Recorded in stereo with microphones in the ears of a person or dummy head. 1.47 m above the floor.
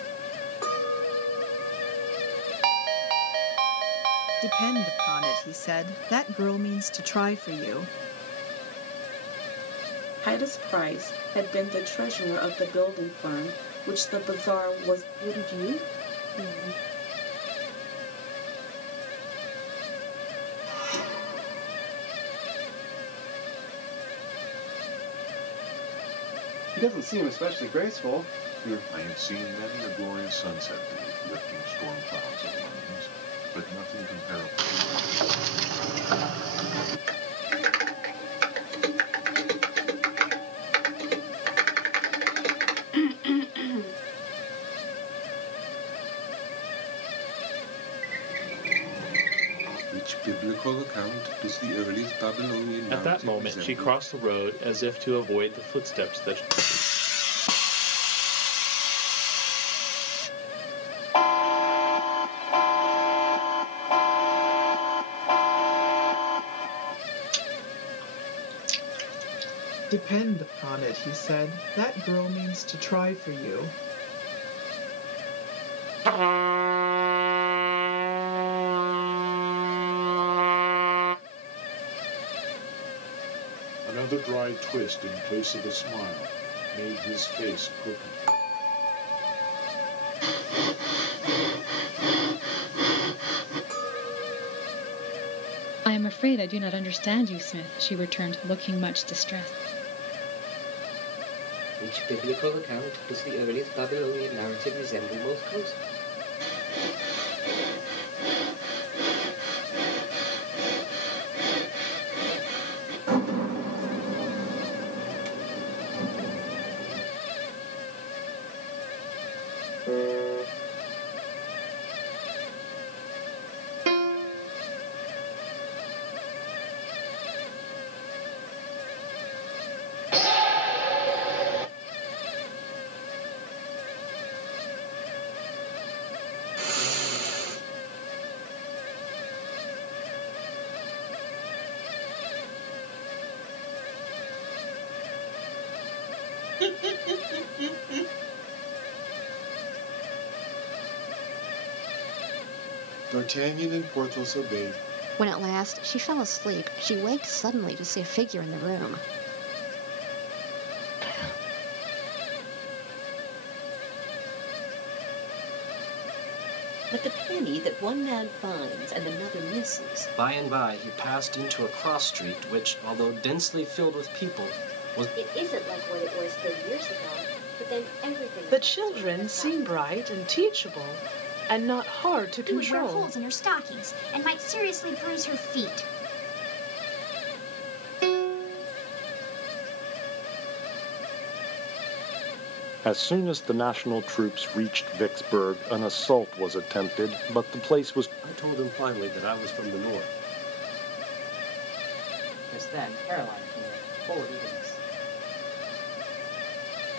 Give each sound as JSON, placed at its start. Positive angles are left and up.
{"t": 0.6, "sound": "a clink", "side_deg": 20, "distance_m": 2.5}
{"t": 2.6, "sound": "a ringtone", "side_deg": -50, "distance_m": 0.8}
{"t": 4.4, "sound": "a woman speaking", "side_deg": 70, "distance_m": 0.6}
{"t": 10.2, "sound": "a woman speaking", "side_deg": 45, "distance_m": 3.0}
{"t": 15.2, "sound": "a woman speaking", "side_deg": -20, "distance_m": 2.0}
{"t": 20.7, "sound": "dishes clattering", "side_deg": -45, "distance_m": 4.5}
{"t": 26.8, "sound": "a man speaking", "side_deg": -15, "distance_m": 2.5}
{"t": 28.9, "sound": "a man speaking", "side_deg": -10, "distance_m": 3.0}
{"t": 34.6, "sound": "a sliding door", "side_deg": -70, "distance_m": 0.7}
{"t": 37.1, "sound": "typing on a keyboard", "side_deg": -50, "distance_m": 3.0}
{"t": 42.9, "sound": "throat clearing", "side_deg": 65, "distance_m": 2.0}
{"t": 48.0, "sound": "a squeak", "side_deg": -5, "distance_m": 6.0}
{"t": 49.9, "sound": "a man speaking", "side_deg": -75, "distance_m": 1.9}
{"t": 52.9, "sound": "a man speaking", "side_deg": -40, "distance_m": 1.7}
{"t": 56.5, "sound": "a hiss", "side_deg": 65, "distance_m": 0.7}
{"t": 61.1, "sound": "a buzzer", "side_deg": 35, "distance_m": 1.6}
{"t": 67.3, "sound": "chewing", "side_deg": -60, "distance_m": 4.0}
{"t": 69.9, "sound": "a woman speaking", "side_deg": 80, "distance_m": 1.2}
{"t": 76.0, "sound": "a trumpet", "side_deg": -30, "distance_m": 1.0}
{"t": 83.9, "sound": "a man speaking", "side_deg": -10, "distance_m": 4.0}
{"t": 88.3, "sound": "a bell", "side_deg": -50, "distance_m": 3.0}
{"t": 90.2, "sound": "breathing", "side_deg": -60, "distance_m": 4.5}
{"t": 93.7, "sound": "a clink", "side_deg": -35, "distance_m": 5.0}
{"t": 95.8, "sound": "a woman speaking", "side_deg": 35, "distance_m": 0.7}
{"t": 101.8, "sound": "a man speaking", "side_deg": -35, "distance_m": 4.5}
{"t": 106.4, "sound": "breathing", "side_deg": -50, "distance_m": 3.0}
{"t": 113.1, "sound": "a door slam", "side_deg": -50, "distance_m": 4.0}
{"t": 119.9, "sound": "a piano", "side_deg": 25, "distance_m": 2.5}
{"t": 123.9, "sound": "a piano", "side_deg": -80, "distance_m": 2.0}
{"t": 130.1, "sound": "a shout", "side_deg": -5, "distance_m": 4.5}
{"t": 136.6, "sound": "snoring", "side_deg": -55, "distance_m": 1.9}
{"t": 146.6, "sound": "laughter", "side_deg": -45, "distance_m": 2.5}
{"t": 153.1, "sound": "a man speaking", "side_deg": -75, "distance_m": 2.0}
{"t": 155.2, "sound": "a woman speaking", "side_deg": -75, "distance_m": 0.7}
{"t": 161.0, "sound": "whispering", "side_deg": 10, "distance_m": 2.5}
{"t": 166.9, "sound": "a woman speaking", "side_deg": -30, "distance_m": 1.9}
{"t": 170.2, "sound": "a man speaking", "side_deg": -90, "distance_m": 1.9}
{"t": 175.2, "sound": "a woman speaking", "side_deg": -15, "distance_m": 5.5}
{"t": 178.5, "sound": "a woman speaking", "side_deg": -20, "distance_m": 1.7}
{"t": 182.5, "sound": "a woman speaking", "side_deg": 75, "distance_m": 2.0}
{"t": 188.0, "sound": "a piano", "side_deg": -85, "distance_m": 1.4}
{"t": 192.8, "sound": "a man speaking", "side_deg": 0, "distance_m": 0.7}
{"t": 198.2, "sound": "a man speaking", "side_deg": -70, "distance_m": 1.7}
{"t": 202.5, "sound": "a man speaking", "side_deg": -20, "distance_m": 3.5}